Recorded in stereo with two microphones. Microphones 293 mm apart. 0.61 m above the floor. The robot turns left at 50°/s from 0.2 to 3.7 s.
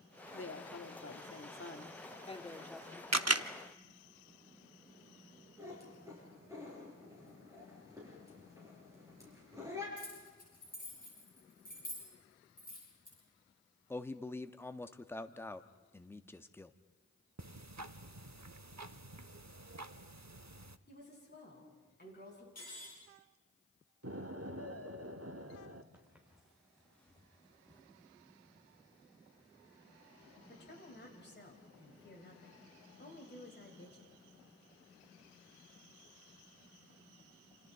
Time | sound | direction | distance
0.3 | a woman speaking | 120° left | 1.1 m
3.1 | a camera shutter | 65° right (ahead or behind) | 0.6 m
5.6 | a cat meowing | 10° right (ahead or behind) | 6 m
10.0 | keys jangling | 85° left | 9 m
13.9 | a man speaking | 10° left (ahead or behind) | 0.7 m
17.4 | ticking | 65° right (ahead or behind) | 0.6 m
20.9 | a woman speaking | 35° left (ahead or behind) | 6 m
22.6 | cutlery clinking | 60° left (ahead or behind) | 8 m
24.0 | an explosion | 55° right (ahead or behind) | 1.0 m
25.9 | footsteps | 5° right (ahead or behind) | 3.5 m
30.5 | a woman speaking | 35° left (ahead or behind) | 3.5 m